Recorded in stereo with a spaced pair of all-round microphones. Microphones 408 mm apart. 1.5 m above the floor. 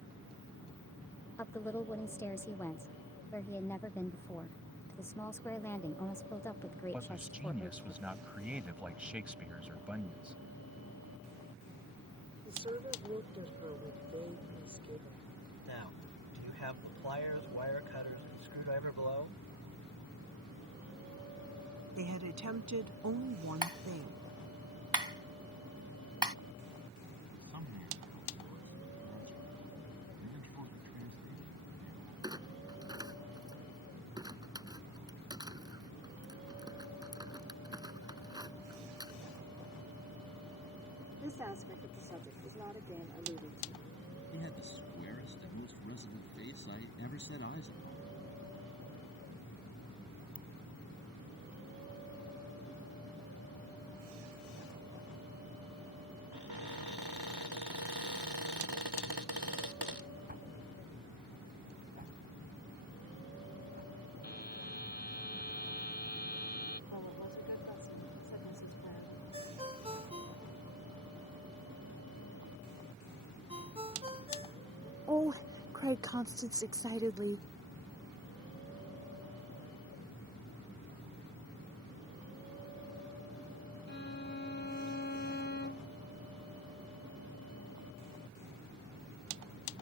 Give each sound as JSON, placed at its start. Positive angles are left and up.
{"t": 1.4, "sound": "a woman speaking", "side_deg": 5}
{"t": 6.9, "sound": "a man speaking", "side_deg": -5}
{"t": 12.4, "sound": "a woman speaking", "side_deg": -15}
{"t": 15.6, "sound": "a man speaking", "side_deg": -85}
{"t": 22.0, "sound": "a woman speaking", "side_deg": -40}
{"t": 23.6, "sound": "a clap", "side_deg": -75}
{"t": 27.3, "sound": "a man speaking", "side_deg": -70}
{"t": 32.2, "sound": "a clunk", "side_deg": -10}
{"t": 41.2, "sound": "a woman speaking", "side_deg": -5}
{"t": 44.3, "sound": "a man speaking", "side_deg": 25}
{"t": 50.4, "sound": "a ringtone", "side_deg": 60}
{"t": 56.3, "sound": "a cupboard door", "side_deg": -65}
{"t": 60.3, "sound": "a whoosh", "side_deg": -20}
{"t": 64.2, "sound": "a buzzer", "side_deg": 20}
{"t": 66.9, "sound": "a woman speaking", "side_deg": 75}
{"t": 69.3, "sound": "a ringtone", "side_deg": -15}
{"t": 75.1, "sound": "a woman speaking", "side_deg": -10}
{"t": 83.9, "sound": "a violin", "side_deg": 25}